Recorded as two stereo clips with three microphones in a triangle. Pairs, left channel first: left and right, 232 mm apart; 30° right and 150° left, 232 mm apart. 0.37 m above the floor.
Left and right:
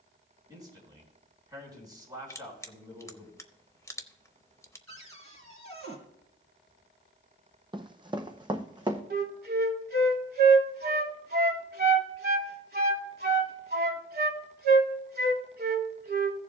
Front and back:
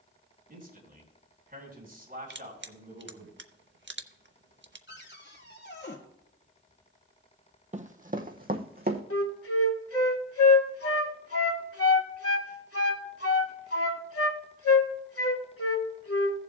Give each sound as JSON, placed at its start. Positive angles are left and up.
{"t": 0.5, "sound": "a man speaking", "azimuth_deg": -160, "distance_m": 3.5}
{"t": 2.3, "sound": "crushing", "azimuth_deg": 165, "distance_m": 0.7}
{"t": 4.9, "sound": "a cupboard door", "azimuth_deg": -65, "distance_m": 1.9}
{"t": 7.7, "sound": "running footsteps", "azimuth_deg": -155, "distance_m": 0.6}
{"t": 9.1, "sound": "a flute", "azimuth_deg": -40, "distance_m": 1.1}